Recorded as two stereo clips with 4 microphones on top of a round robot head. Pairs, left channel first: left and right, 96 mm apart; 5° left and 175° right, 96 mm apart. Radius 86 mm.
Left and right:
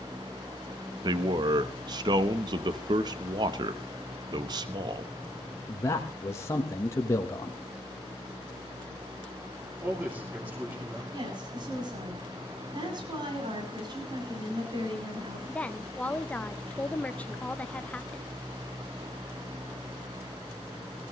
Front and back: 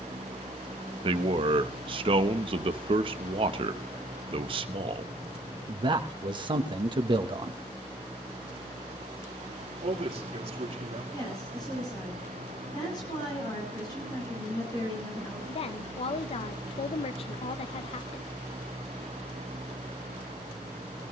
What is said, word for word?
They were stones of the first water, though small. That was something to build on. All this against which you know? Yes, the suicide. That's why our Christian country didn't have buried him. Then, Wally died, told the merchant all that had happened.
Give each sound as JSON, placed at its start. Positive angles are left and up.
{"t": 1.0, "sound": "a man speaking", "azimuth_deg": -140, "distance_m": 1.1}
{"t": 5.7, "sound": "a man speaking", "azimuth_deg": 155, "distance_m": 1.2}
{"t": 9.8, "sound": "a man speaking", "azimuth_deg": -165, "distance_m": 3.0}
{"t": 11.1, "sound": "a woman speaking", "azimuth_deg": -55, "distance_m": 9.0}
{"t": 15.5, "sound": "a woman speaking", "azimuth_deg": 15, "distance_m": 0.7}